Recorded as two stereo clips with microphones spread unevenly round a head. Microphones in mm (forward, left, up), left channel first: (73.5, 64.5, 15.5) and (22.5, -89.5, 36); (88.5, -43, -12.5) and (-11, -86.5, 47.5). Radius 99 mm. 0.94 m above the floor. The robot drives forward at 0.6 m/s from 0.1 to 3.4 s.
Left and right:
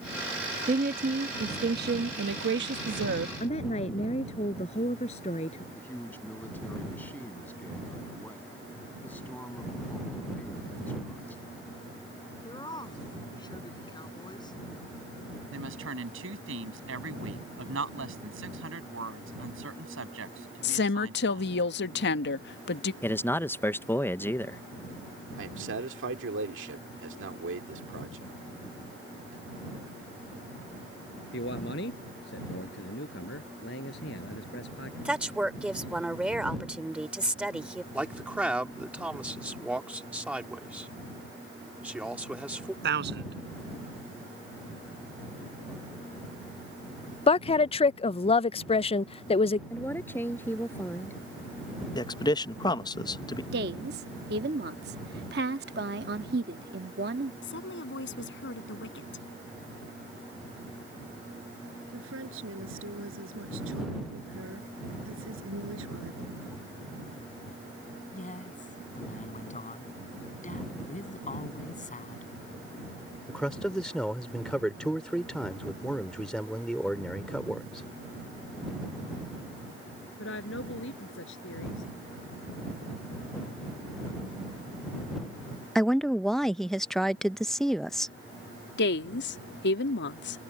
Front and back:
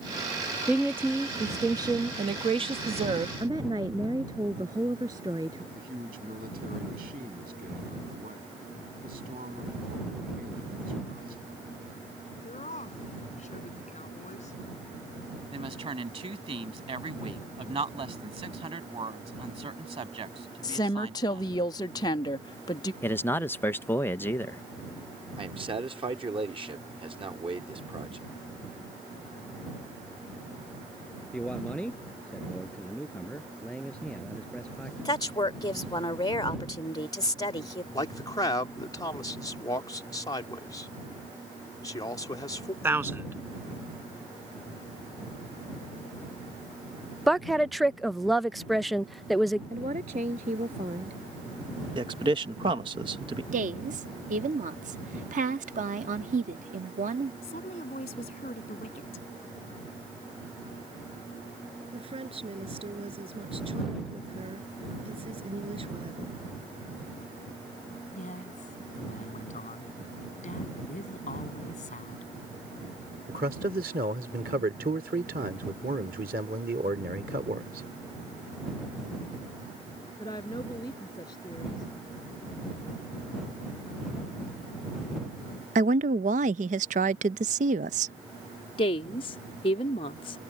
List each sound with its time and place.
0.7 s a woman speaking: 65° right; by 3.3 s 120° right
3.4 s a woman speaking: 135° left
5.7 s a man speaking: 155° left
12.4 s a woman speaking: 5° left
15.5 s a woman speaking: 125° right
20.6 s a woman speaking: 75° left
23.0 s a man speaking: 5° left
25.4 s a man speaking: 110° right
31.3 s a man speaking: 110° left
35.0 s a woman speaking: 25° right
37.9 s a man speaking: 25° right
42.8 s a man speaking: 90° right
47.3 s a woman speaking: 70° left
49.7 s a woman speaking: 155° left
52.0 s a man speaking: 130° left
53.5 s a woman speaking: 150° right
57.4 s a woman speaking: 65° left
61.9 s a woman speaking: 130° right
68.1 s a man speaking: 30° left
73.3 s a man speaking: 160° left
80.2 s a woman speaking: 90° left
85.8 s a woman speaking: 155° left
88.8 s a woman speaking: 70° left